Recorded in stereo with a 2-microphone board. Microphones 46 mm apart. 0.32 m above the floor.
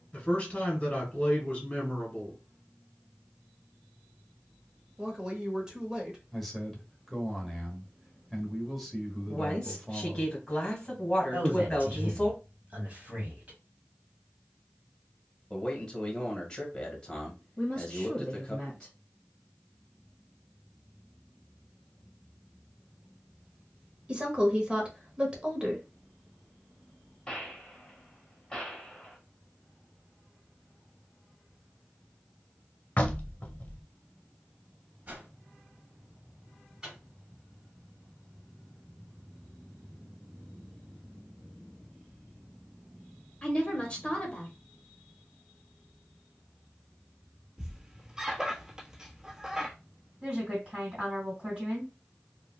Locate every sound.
0.1 s a man speaking: 30° left (ahead or behind), 1.9 m
5.0 s a woman speaking: 15° right (ahead or behind), 1.0 m
6.3 s a man speaking: centre (ahead or behind), 1.0 m
9.3 s a woman speaking: 20° left (ahead or behind), 2 m
11.3 s a man speaking: 35° right (ahead or behind), 1.6 m
15.5 s a man speaking: 15° left (ahead or behind), 1.3 m
17.6 s a woman speaking: 20° left (ahead or behind), 1.7 m
24.1 s a woman speaking: 20° right (ahead or behind), 1.0 m
27.3 s a gunshot: 15° left (ahead or behind), 1.2 m
33.0 s knocking: 35° left (ahead or behind), 0.7 m
35.1 s a whoosh: 40° right (ahead or behind), 0.9 m
36.8 s a microwave: 15° right (ahead or behind), 2 m
43.4 s a woman speaking: 25° left (ahead or behind), 1.0 m
47.6 s a squeak: 20° right (ahead or behind), 1.1 m
50.2 s a woman speaking: 15° right (ahead or behind), 2 m